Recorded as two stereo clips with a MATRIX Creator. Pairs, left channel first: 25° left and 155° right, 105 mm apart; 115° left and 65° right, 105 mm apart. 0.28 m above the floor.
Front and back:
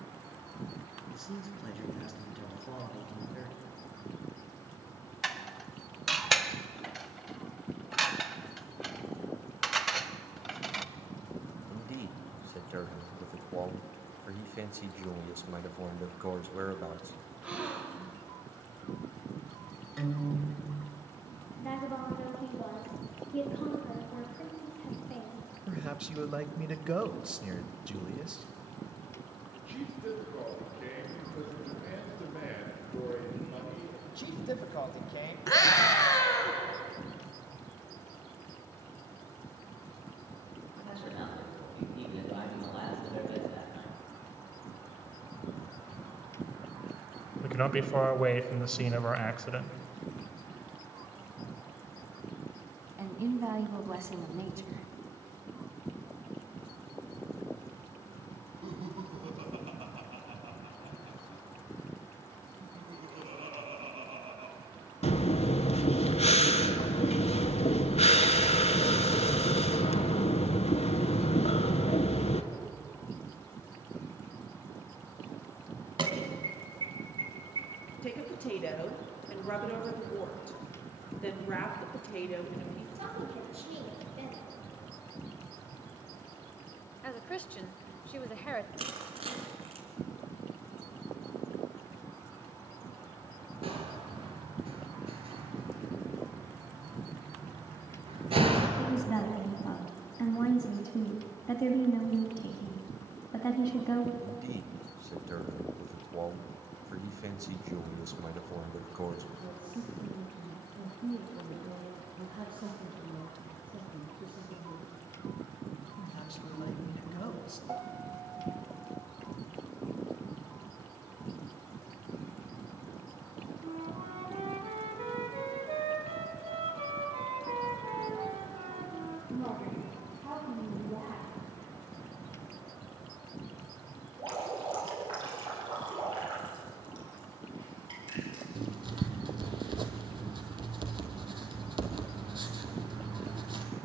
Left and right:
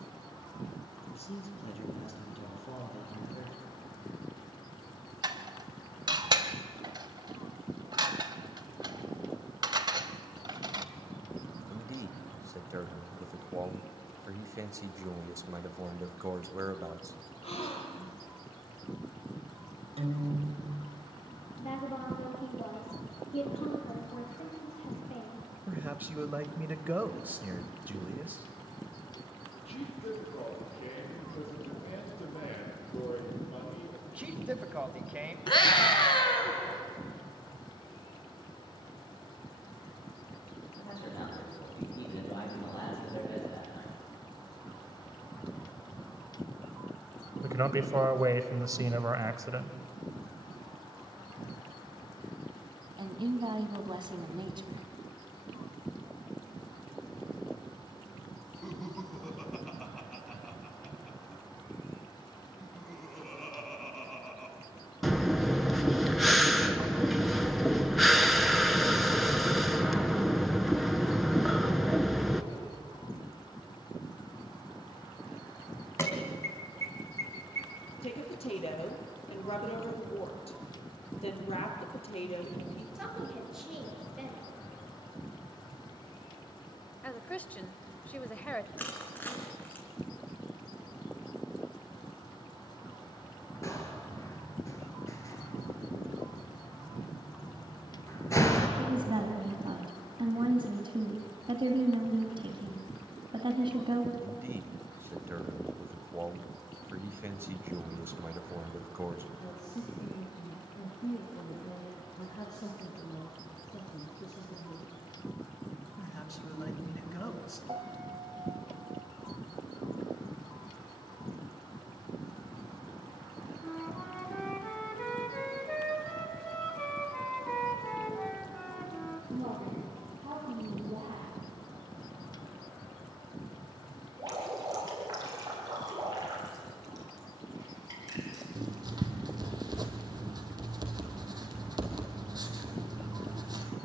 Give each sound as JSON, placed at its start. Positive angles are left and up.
{"t": 1.1, "sound": "a man speaking", "azimuth_deg": 115, "distance_m": 4.0}
{"t": 5.2, "sound": "dishes clattering", "azimuth_deg": -70, "distance_m": 1.0}
{"t": 11.7, "sound": "a man speaking", "azimuth_deg": -105, "distance_m": 1.3}
{"t": 17.4, "sound": "a gasp", "azimuth_deg": 125, "distance_m": 2.5}
{"t": 20.0, "sound": "a guitar", "azimuth_deg": -70, "distance_m": 4.0}
{"t": 21.6, "sound": "a woman speaking", "azimuth_deg": 105, "distance_m": 6.0}
{"t": 25.7, "sound": "a man speaking", "azimuth_deg": -100, "distance_m": 0.9}
{"t": 29.6, "sound": "a man speaking", "azimuth_deg": 130, "distance_m": 6.5}
{"t": 34.1, "sound": "a man speaking", "azimuth_deg": 5, "distance_m": 1.8}
{"t": 35.5, "sound": "a scream", "azimuth_deg": 75, "distance_m": 3.0}
{"t": 40.7, "sound": "a man speaking", "azimuth_deg": 165, "distance_m": 9.0}
{"t": 47.4, "sound": "a man speaking", "azimuth_deg": -55, "distance_m": 1.0}
{"t": 53.0, "sound": "a woman speaking", "azimuth_deg": -95, "distance_m": 2.0}
{"t": 58.6, "sound": "laughter", "azimuth_deg": -160, "distance_m": 3.0}
{"t": 65.0, "sound": "breathing", "azimuth_deg": 25, "distance_m": 1.3}
{"t": 76.0, "sound": "an alarm", "azimuth_deg": 175, "distance_m": 3.5}
{"t": 78.0, "sound": "a woman speaking", "azimuth_deg": 100, "distance_m": 4.0}
{"t": 83.0, "sound": "a woman speaking", "azimuth_deg": -150, "distance_m": 6.0}
{"t": 87.0, "sound": "a woman speaking", "azimuth_deg": 70, "distance_m": 0.9}
{"t": 88.8, "sound": "crushing", "azimuth_deg": -175, "distance_m": 3.5}
{"t": 93.6, "sound": "a door slam", "azimuth_deg": 175, "distance_m": 3.0}
{"t": 98.8, "sound": "a woman speaking", "azimuth_deg": -45, "distance_m": 2.5}
{"t": 104.2, "sound": "a man speaking", "azimuth_deg": -120, "distance_m": 1.5}
{"t": 109.4, "sound": "a woman speaking", "azimuth_deg": 165, "distance_m": 4.5}
{"t": 116.0, "sound": "a man speaking", "azimuth_deg": 60, "distance_m": 3.0}
{"t": 117.7, "sound": "a piano", "azimuth_deg": -105, "distance_m": 3.0}
{"t": 123.6, "sound": "a flute", "azimuth_deg": -165, "distance_m": 3.0}
{"t": 129.3, "sound": "a woman speaking", "azimuth_deg": -100, "distance_m": 8.5}
{"t": 134.2, "sound": "dripping", "azimuth_deg": -120, "distance_m": 6.0}
{"t": 138.6, "sound": "writing", "azimuth_deg": -115, "distance_m": 2.5}